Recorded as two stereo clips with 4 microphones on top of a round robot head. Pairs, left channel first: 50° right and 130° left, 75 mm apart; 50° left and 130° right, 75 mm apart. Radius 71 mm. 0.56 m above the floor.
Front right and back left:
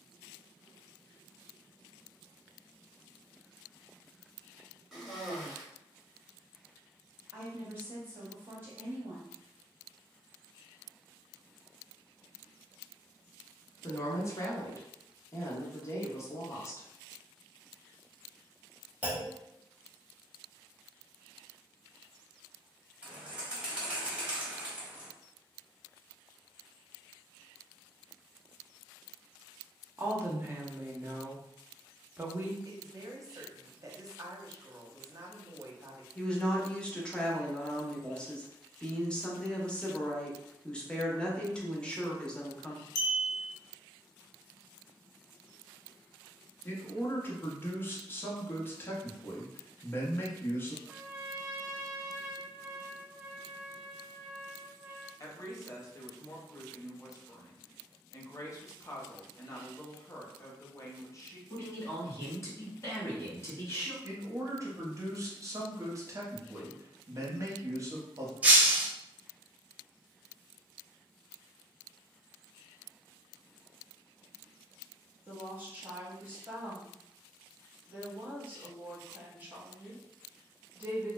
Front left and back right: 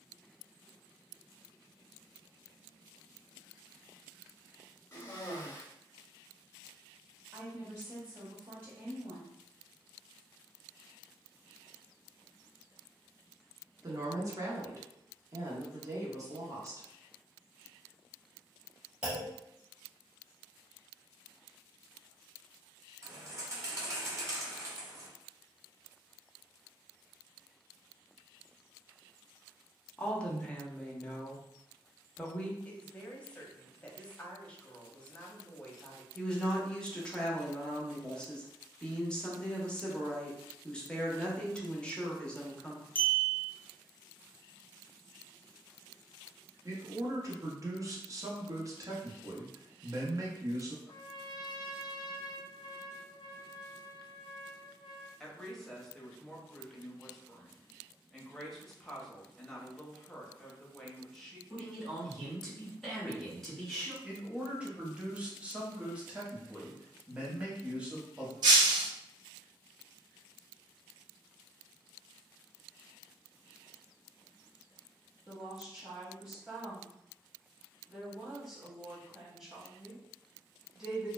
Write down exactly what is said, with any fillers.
I have never said so before to anyone. The Normans rallied, and the day was lost. Aldenham may know, but we... It is very certain that this Irish girl was not a boy either. He was not used to traveling on omnibuses, being something of a sybarite who spared nothing to ensure his own comfort. In order to produce some goods technically, men make use of... At recess, there was more grouping and whispering, and Grace was puzzled and not a little hurt over the way in which she... Putting it on him to be burying, to be sure... In order to produce some goods technically, men make use of... of The lost child was found. There was a Lord Clancharlie. David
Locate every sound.
4.9 s a cough: 45° left, 0.9 m
7.3 s a woman speaking: 175° left, 1.0 m
13.8 s a woman speaking: 95° right, 1.0 m
19.0 s a clunk: 170° left, 1.3 m
23.0 s a bird: 160° right, 1.4 m
30.0 s a woman speaking: 110° left, 0.7 m
32.6 s a woman speaking: 120° left, 0.8 m
36.1 s a woman speaking: straight ahead, 0.8 m
43.0 s a clink: 15° right, 0.8 m
46.6 s a man speaking: 105° right, 0.9 m
50.9 s a trumpet: 50° left, 0.7 m
55.2 s a woman speaking: 30° right, 0.9 m
61.5 s a man speaking: 35° right, 1.5 m
64.0 s a man speaking: 160° left, 0.9 m
68.4 s breaking glass: 160° right, 0.6 m
75.3 s a woman speaking: 155° left, 1.3 m